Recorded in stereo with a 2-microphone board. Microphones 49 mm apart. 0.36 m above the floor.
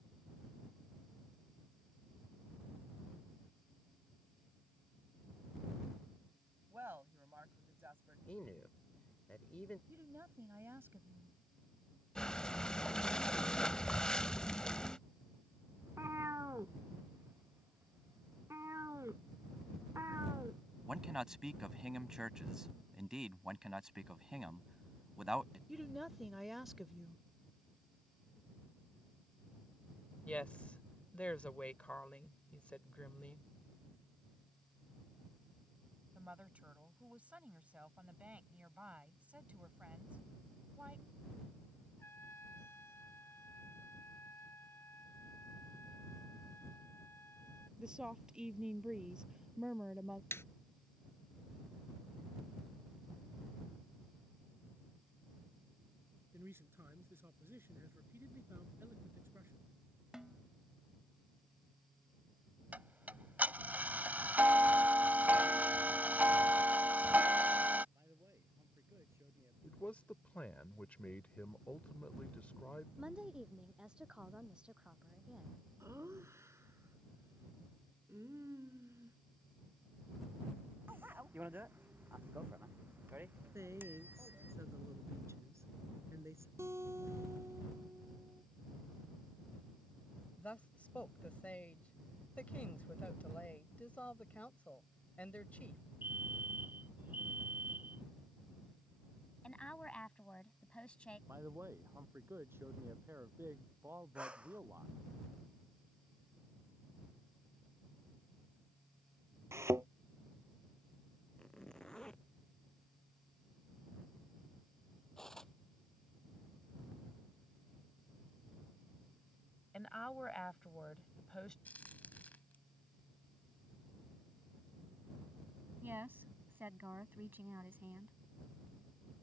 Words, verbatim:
Well, he remarked with exasperation. He knew that even... You do nothing I ask of you. One cannot speak of Hingham churches, indeed, one cannot speak of Hingham without... You do nothing I ask of you. Yes, there's a way, Carling, he said grimly. The mother turtle, who was sunning herself on the bank nearby, said to her friends, Why... The soft evening breeze murmured among... In recent times, this opposition has repeatedly found eloquent expression. By the way, Humphrey Good showed me a... It was the plan which made him ultimately describe... Monday evening, Esther called on Mister Cropper again. Oh... Mm. Oh, wow. You want to do it? Uh, go for it, man. Ready? Thanks, said the little beaches. And they said... Thus spoke the sage. The kings without delay dissolved the council, and their chief. An hour afterward, the post checked... By the way, Humphrey Good showed me a pair of big, ball-butt wheel locks. An hour afterward, the post... Yes, said Garth, reaching out his hand.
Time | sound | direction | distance
6.7 | a woman speaking | 50° right (ahead or behind) | ?
8.3 | a man speaking | 25° left (ahead or behind) | ?
9.9 | a woman speaking | 55° right (ahead or behind) | ?
12.2 | breathing | 15° left (ahead or behind) | ?
15.8 | a cat meowing | 70° right (ahead or behind) | ?
20.9 | a man speaking | 15° right (ahead or behind) | ?
25.7 | a woman speaking | 5° right (ahead or behind) | ?
30.3 | a woman speaking | 25° left (ahead or behind) | ?
36.1 | a woman speaking | 30° right (ahead or behind) | ?
42.0 | a trumpet | 60° left (ahead or behind) | ?
47.8 | a woman speaking | 15° right (ahead or behind) | ?
50.3 | a snare drum | 60° left (ahead or behind) | ?
56.3 | a man speaking | 55° right (ahead or behind) | ?
60.1 | a snare drum | 15° right (ahead or behind) | ?
62.7 | ticking | 35° right (ahead or behind) | ?
68.0 | a man speaking | 80° right | ?
69.6 | a man speaking | 30° left (ahead or behind) | ?
73.0 | a woman speaking | 20° right (ahead or behind) | ?
75.8 | laughter | 75° right (ahead or behind) | ?
80.9 | a bicycle bell | 45° right (ahead or behind) | ?
83.5 | a woman speaking | 80° right | ?
86.6 | a guitar | 70° right (ahead or behind) | ?
90.4 | a woman speaking | 30° left (ahead or behind) | ?
96.0 | a fire alarm | 40° right (ahead or behind) | ?
99.4 | a woman speaking | 20° left (ahead or behind) | ?
101.3 | a man speaking | 55° right (ahead or behind) | ?
104.2 | breathing | 25° right (ahead or behind) | ?
109.5 | a thud | 80° right | ?
111.4 | a zipper | 15° left (ahead or behind) | ?
115.2 | cutlery clinking | 10° left (ahead or behind) | ?
119.7 | a woman speaking | 15° left (ahead or behind) | ?
121.7 | a crack | 35° left (ahead or behind) | ?
125.8 | a woman speaking | 45° right (ahead or behind) | ?